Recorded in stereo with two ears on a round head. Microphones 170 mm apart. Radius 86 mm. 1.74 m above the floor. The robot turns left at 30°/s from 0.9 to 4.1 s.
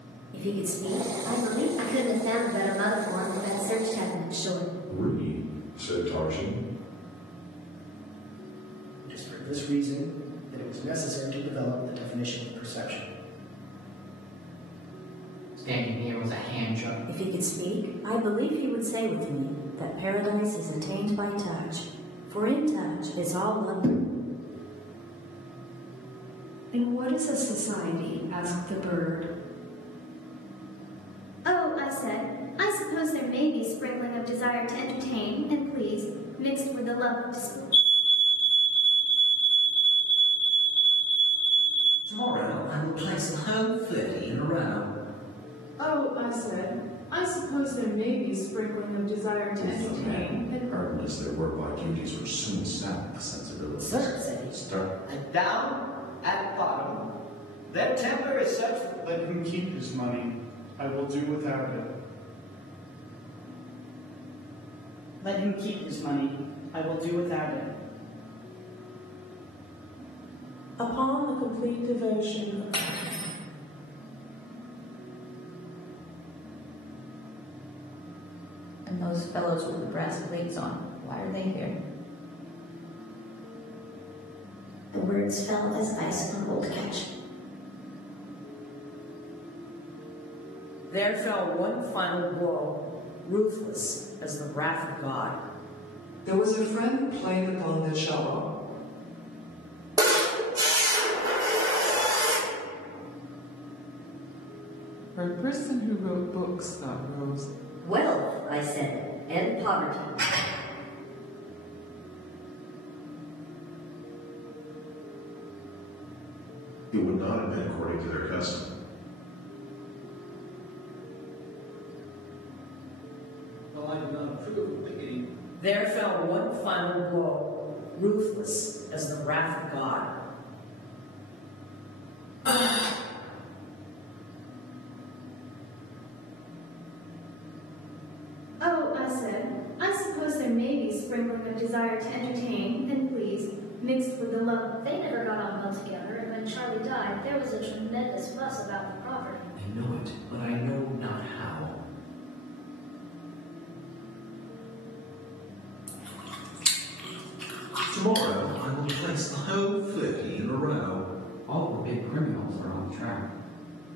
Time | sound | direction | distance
0.3 | a woman speaking | 15° right (ahead or behind) | 1.7 m
1.8 | a woman speaking | 65° right | 1.3 m
4.9 | a man speaking | 70° left (ahead or behind) | 1.6 m
9.0 | a man speaking | 40° right (ahead or behind) | 1.6 m
15.6 | a man speaking | 60° right (ahead or behind) | 1.6 m
17.1 | a woman speaking | 20° right (ahead or behind) | 0.6 m
23.8 | a thud | 15° right (ahead or behind) | 1.6 m
26.7 | a woman speaking | 40° right (ahead or behind) | 0.9 m
31.4 | a woman speaking | 55° left (ahead or behind) | 0.8 m
37.7 | a fire alarm | 50° left (ahead or behind) | 1.4 m
42.1 | a man speaking | 45° left (ahead or behind) | 1.4 m
45.8 | a woman speaking | 20° left (ahead or behind) | 0.9 m
49.6 | a man speaking | 50° right (ahead or behind) | 1.8 m
53.8 | a man speaking | 10° right (ahead or behind) | 0.8 m
55.3 | a man speaking | 75° left (ahead or behind) | 1.4 m
59.0 | a man speaking | 45° right (ahead or behind) | 1.4 m
65.2 | a man speaking | 10° left (ahead or behind) | 0.6 m
70.8 | a woman speaking | 10° left (ahead or behind) | 0.6 m
72.7 | cutlery clinking | 25° left (ahead or behind) | 1.1 m
78.9 | a woman speaking | 10° left (ahead or behind) | 0.6 m
84.9 | a woman speaking | 75° left (ahead or behind) | 1.8 m
90.9 | a woman speaking | 15° left (ahead or behind) | 0.6 m
96.3 | a woman speaking | 55° left (ahead or behind) | 1.2 m
100.0 | a camera shutter | 20° right (ahead or behind) | 0.9 m
105.2 | a woman speaking | 15° left (ahead or behind) | 0.6 m
107.8 | a woman speaking | 25° right (ahead or behind) | 1.3 m
110.2 | dishes clattering | 50° right (ahead or behind) | 1.4 m
116.9 | a man speaking | 80° left | 1.0 m
123.7 | a man speaking | 45° right (ahead or behind) | 1.8 m
125.6 | a woman speaking | 40° left (ahead or behind) | 1.3 m
132.4 | breathing | 60° left (ahead or behind) | 0.9 m
138.6 | a woman speaking | 50° right (ahead or behind) | 1.9 m
144.8 | a woman speaking | 65° right (ahead or behind) | 0.6 m
149.6 | a man speaking | 55° right (ahead or behind) | 1.9 m
155.9 | chewing | 5° left (ahead or behind) | 0.8 m
157.9 | a man speaking | 65° right (ahead or behind) | 1.8 m
161.5 | a man speaking | 25° left (ahead or behind) | 1.1 m